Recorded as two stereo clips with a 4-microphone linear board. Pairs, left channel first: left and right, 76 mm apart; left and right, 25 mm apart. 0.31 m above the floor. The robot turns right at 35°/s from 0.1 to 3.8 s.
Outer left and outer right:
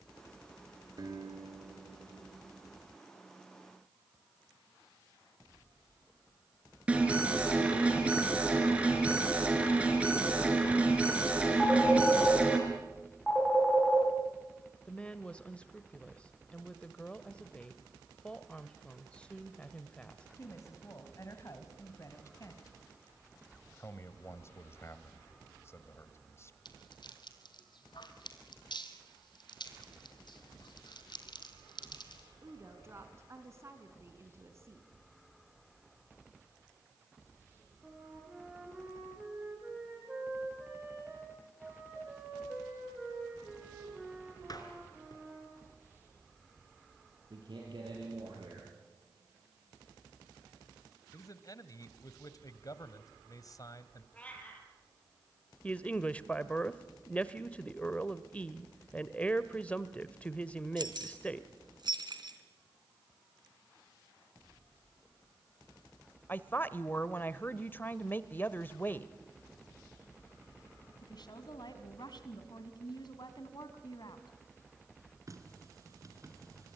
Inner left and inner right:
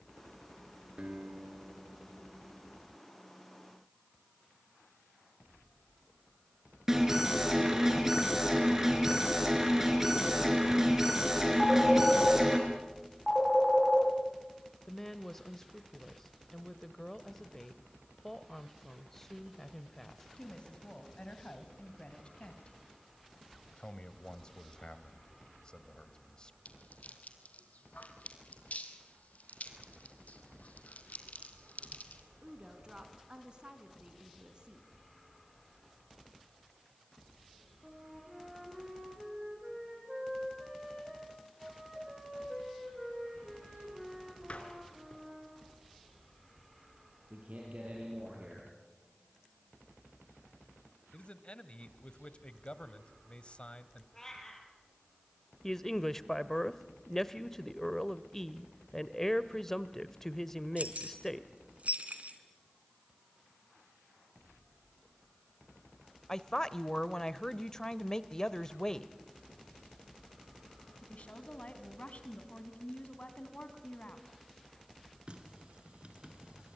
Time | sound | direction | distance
1.0 | a guitar | 120° right | 4 m
6.9 | an alarm | 15° right (ahead or behind) | 4.5 m
11.6 | a phone ringing | 5° left (ahead or behind) | 10 m
14.8 | a woman speaking | 15° left (ahead or behind) | 1.0 m
20.4 | a woman speaking | 45° left (ahead or behind) | 2.5 m
23.8 | a man speaking | 35° left (ahead or behind) | 1.8 m
26.6 | a rattle | 75° left (ahead or behind) | 2 m
32.4 | a woman speaking | 35° right (ahead or behind) | 3 m
37.8 | a flute | 15° right (ahead or behind) | 6.5 m
44.5 | a door slam | 55° left (ahead or behind) | 3.5 m
47.3 | a man speaking | 80° right | 6 m
51.1 | a man speaking | 50° left (ahead or behind) | 1.3 m
54.1 | a cat meowing | 20° left (ahead or behind) | 4 m
55.6 | a man speaking | 15° left (ahead or behind) | 1.0 m
60.8 | keys jangling | 70° right (ahead or behind) | 2.5 m
66.3 | a woman speaking | 25° left (ahead or behind) | 0.9 m
71.0 | a woman speaking | 65° left (ahead or behind) | 2.5 m
75.3 | a running tap | 45° right (ahead or behind) | 2.5 m